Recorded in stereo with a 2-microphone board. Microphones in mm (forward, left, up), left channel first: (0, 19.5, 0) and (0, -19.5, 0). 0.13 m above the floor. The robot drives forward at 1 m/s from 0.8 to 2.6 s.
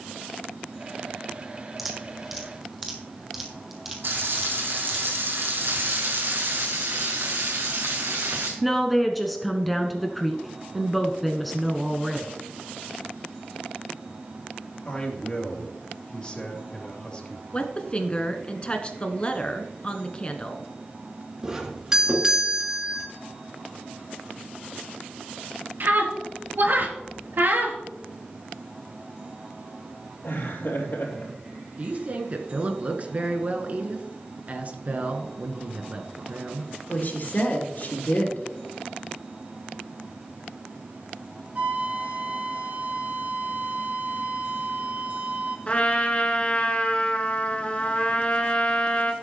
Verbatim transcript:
No, they had just come down to the creek, and both they must know already. I will, he said in a husky voice. Wet the finger and touch the letter on the candle. Ah! Wah! Ah! Do you think that Philip looks very well, Edith? Asked Belle when he had left the room. Well, she said she did.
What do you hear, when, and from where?
1.8 s dripping: 5° right (ahead or behind), 3 m
4.0 s frying: 65° right (ahead or behind), 2.5 m
5.7 s frying: 85° right, 3 m
8.6 s a woman speaking: centre (ahead or behind), 1.1 m
14.8 s a man speaking: 25° left (ahead or behind), 3 m
17.5 s a woman speaking: 30° left (ahead or behind), 1.2 m
21.4 s a doorbell: 15° right (ahead or behind), 2 m
25.8 s a scream: 55° right (ahead or behind), 2.5 m
30.2 s laughter: 65° left (ahead or behind), 3.5 m
31.8 s a woman speaking: 40° right (ahead or behind), 1.6 m
36.9 s a woman speaking: 50° left (ahead or behind), 3.5 m
41.5 s a flute: 40° right (ahead or behind), 1.5 m
45.7 s a trumpet: 35° left (ahead or behind), 1.3 m